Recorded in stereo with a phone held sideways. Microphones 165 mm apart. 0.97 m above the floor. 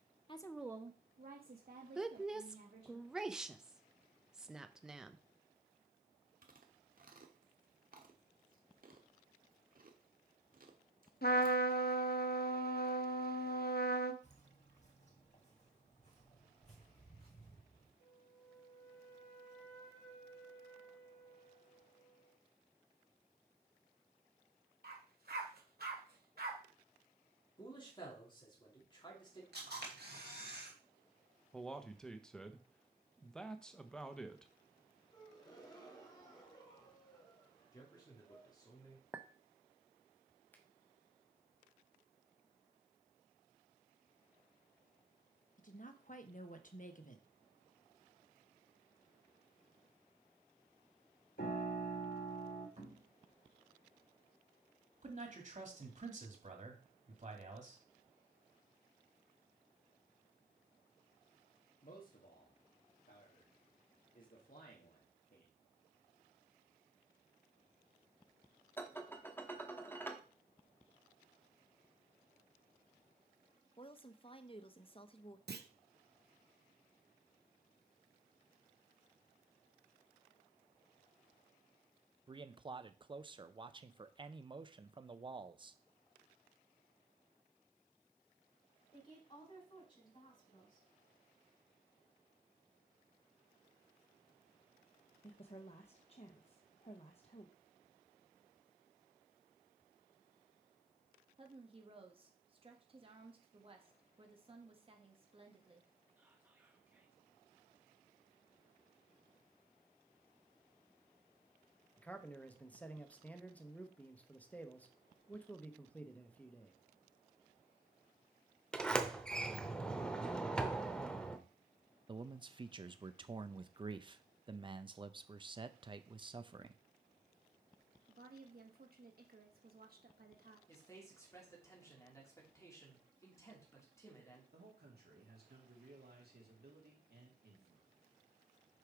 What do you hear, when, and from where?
0.3 s a woman speaking: 30° left (ahead or behind), 0.6 m; by 3.0 s 80° right, 2.5 m
1.9 s a woman speaking: 5° right (ahead or behind), 0.6 m
6.4 s chewing: 60° right (ahead or behind), 1.2 m
11.2 s a trumpet: 70° left (ahead or behind), 0.7 m
14.2 s footsteps: 45° left (ahead or behind), 1.5 m; by 17.9 s 40° left (ahead or behind), 4 m
18.0 s a flute: 80° left, 2 m
24.8 s a dog barking: 70° right (ahead or behind), 1.7 m
27.6 s a man speaking: 30° left (ahead or behind), 2.5 m
29.5 s a camera shutter: 90° right, 2.5 m
31.5 s a man speaking: 5° left (ahead or behind), 0.8 m
35.1 s a gasp: 25° left (ahead or behind), 2.5 m
37.7 s a man speaking: 25° left (ahead or behind), 2.5 m
39.1 s a clink: 10° right (ahead or behind), 0.6 m
40.5 s a finger snap: 10° left (ahead or behind), 1.4 m
45.6 s a woman speaking: 55° left (ahead or behind), 1.0 m
51.4 s a piano: 85° left, 2.5 m
52.8 s knocking: 45° right (ahead or behind), 4 m
55.0 s a man speaking: 50° right (ahead or behind), 2 m
61.8 s a man speaking: 60° left (ahead or behind), 1.7 m
68.8 s dishes clattering: 10° left (ahead or behind), 1.0 m
73.8 s a woman speaking: 35° left (ahead or behind), 0.7 m
75.5 s a clunk: 90° right, 0.6 m
82.3 s a man speaking: 30° right (ahead or behind), 0.6 m
88.9 s a woman speaking: 35° left (ahead or behind), 4 m
95.2 s a woman speaking: 40° left (ahead or behind), 0.7 m
101.4 s a woman speaking: 35° right (ahead or behind), 1.6 m
106.2 s whispering: 10° right (ahead or behind), 1.0 m
112.0 s a man speaking: 10° left (ahead or behind), 0.9 m
118.7 s a sliding door: 5° left (ahead or behind), 0.8 m
122.1 s a man speaking: 30° right (ahead or behind), 0.6 m
128.1 s a woman speaking: 65° right (ahead or behind), 1.5 m
130.7 s a man speaking: 20° left (ahead or behind), 3 m
134.5 s a man speaking: 75° right (ahead or behind), 2.5 m